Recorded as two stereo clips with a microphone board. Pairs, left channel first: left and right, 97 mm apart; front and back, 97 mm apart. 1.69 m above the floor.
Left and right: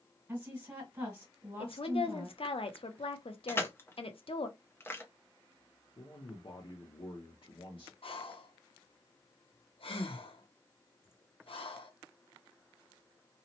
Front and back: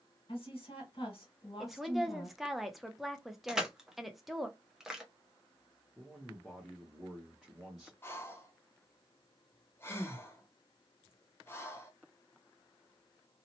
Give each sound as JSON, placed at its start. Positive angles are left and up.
{"t": 0.3, "sound": "a woman speaking", "azimuth_deg": -30, "distance_m": 1.3}
{"t": 1.6, "sound": "a woman speaking", "azimuth_deg": 90, "distance_m": 0.5}
{"t": 3.5, "sound": "crushing", "azimuth_deg": 105, "distance_m": 0.7}
{"t": 6.0, "sound": "a man speaking", "azimuth_deg": 90, "distance_m": 0.7}
{"t": 8.0, "sound": "breathing", "azimuth_deg": 65, "distance_m": 0.6}